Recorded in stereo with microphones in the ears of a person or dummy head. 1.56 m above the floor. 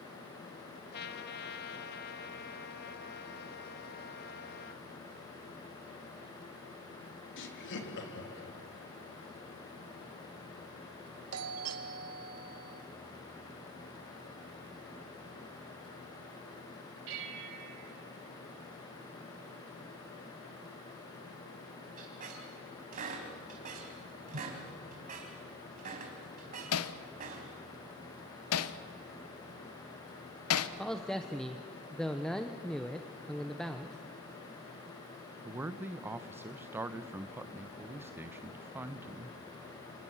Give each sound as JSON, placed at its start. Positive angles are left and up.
{"t": 0.9, "sound": "a trumpet", "side_deg": 50, "distance_m": 1.2}
{"t": 7.4, "sound": "laughter", "side_deg": 60, "distance_m": 3.5}
{"t": 11.3, "sound": "a doorbell", "side_deg": -80, "distance_m": 2.0}
{"t": 17.1, "sound": "a bell", "side_deg": -70, "distance_m": 3.5}
{"t": 22.0, "sound": "a squeak", "side_deg": -45, "distance_m": 4.0}
{"t": 26.7, "sound": "hammering", "side_deg": 80, "distance_m": 1.1}
{"t": 30.8, "sound": "a man speaking", "side_deg": 0, "distance_m": 1.0}
{"t": 35.4, "sound": "a man speaking", "side_deg": -15, "distance_m": 1.2}